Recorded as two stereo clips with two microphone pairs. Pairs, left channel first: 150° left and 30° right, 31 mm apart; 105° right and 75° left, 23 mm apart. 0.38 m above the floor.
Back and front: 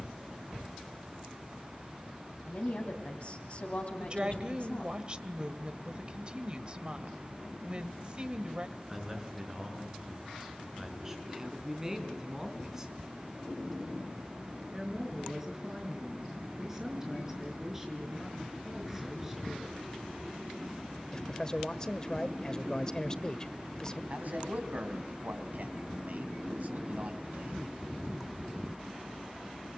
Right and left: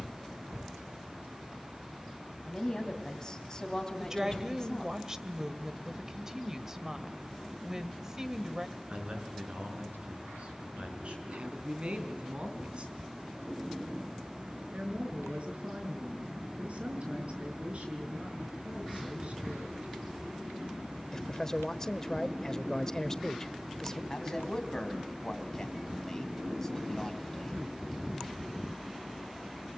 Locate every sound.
2.5 s a woman speaking: straight behind, 2.5 m
4.0 s a woman speaking: 15° left, 1.6 m
8.9 s a man speaking: 45° left, 6 m
11.3 s a man speaking: 40° left, 3 m
14.7 s a woman speaking: 45° left, 5 m
21.1 s a man speaking: 160° right, 1.2 m
24.1 s a man speaking: 40° right, 3 m